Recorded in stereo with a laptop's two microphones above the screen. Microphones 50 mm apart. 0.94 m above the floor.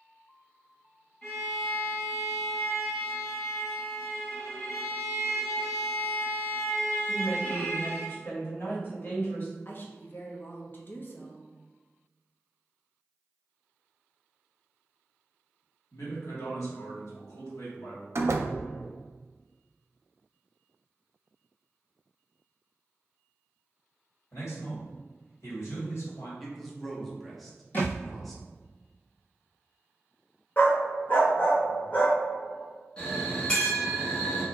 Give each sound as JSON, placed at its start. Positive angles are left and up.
{"t": 1.2, "sound": "a violin", "side_deg": 25, "distance_m": 1.3}
{"t": 7.1, "sound": "a woman speaking", "side_deg": 40, "distance_m": 1.8}
{"t": 9.7, "sound": "a woman speaking", "side_deg": 40, "distance_m": 0.7}
{"t": 15.9, "sound": "a man speaking", "side_deg": 85, "distance_m": 1.5}
{"t": 18.1, "sound": "a door slam", "side_deg": -60, "distance_m": 0.6}
{"t": 24.3, "sound": "a man speaking", "side_deg": 70, "distance_m": 1.7}
{"t": 26.4, "sound": "a man speaking", "side_deg": 0, "distance_m": 0.7}
{"t": 27.7, "sound": "a thud", "side_deg": 35, "distance_m": 1.4}
{"t": 30.6, "sound": "a dog barking", "side_deg": 35, "distance_m": 0.8}
{"t": 33.0, "sound": "a bell", "side_deg": 20, "distance_m": 1.0}